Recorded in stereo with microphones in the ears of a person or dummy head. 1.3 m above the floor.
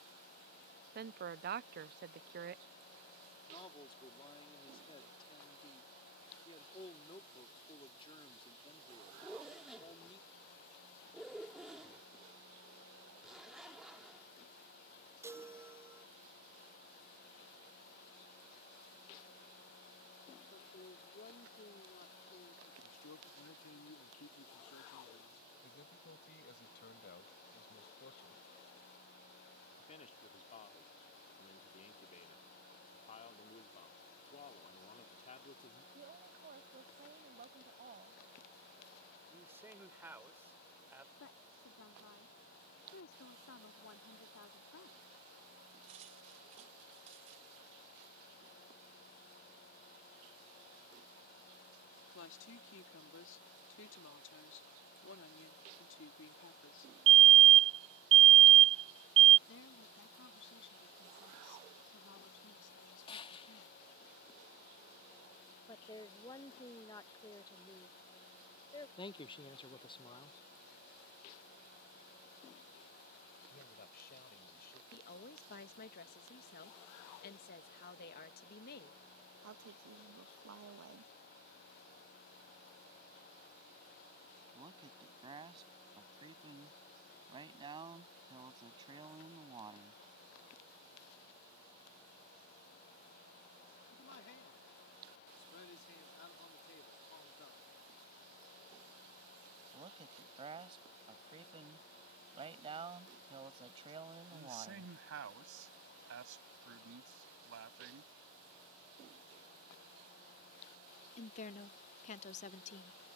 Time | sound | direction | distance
0.9 | a woman speaking | 45° right (ahead or behind) | ?
3.5 | a man speaking | 25° left (ahead or behind) | ?
9.2 | a zipper | 5° right (ahead or behind) | ?
15.2 | a chime | 10° right (ahead or behind) | ?
20.5 | a woman speaking | 45° left (ahead or behind) | ?
22.8 | a man speaking | 80° left | ?
25.6 | a man speaking | 55° left (ahead or behind) | ?
29.8 | a man speaking | 40° left (ahead or behind) | ?
35.9 | a woman speaking | 50° right (ahead or behind) | ?
39.3 | a man speaking | 5° right (ahead or behind) | ?
41.2 | a woman speaking | 75° left (ahead or behind) | ?
45.8 | cutlery clinking | 35° right (ahead or behind) | ?
52.1 | a woman speaking | 70° left (ahead or behind) | ?
57.1 | a fire alarm | 30° right (ahead or behind) | ?
59.5 | a woman speaking | 70° left (ahead or behind) | ?
63.1 | a gunshot | 25° left (ahead or behind) | ?
65.7 | a woman speaking | 15° left (ahead or behind) | ?
69.0 | a man speaking | 25° left (ahead or behind) | ?
73.5 | a man speaking | 50° left (ahead or behind) | ?
74.9 | a woman speaking | 50° left (ahead or behind) | ?
79.4 | a woman speaking | 75° right (ahead or behind) | ?
84.5 | a man speaking | 25° right (ahead or behind) | ?
93.9 | a man speaking | 60° left (ahead or behind) | ?
99.7 | a man speaking | 30° right (ahead or behind) | ?
104.3 | a man speaking | 65° right (ahead or behind) | ?
111.2 | a woman speaking | 35° left (ahead or behind) | ?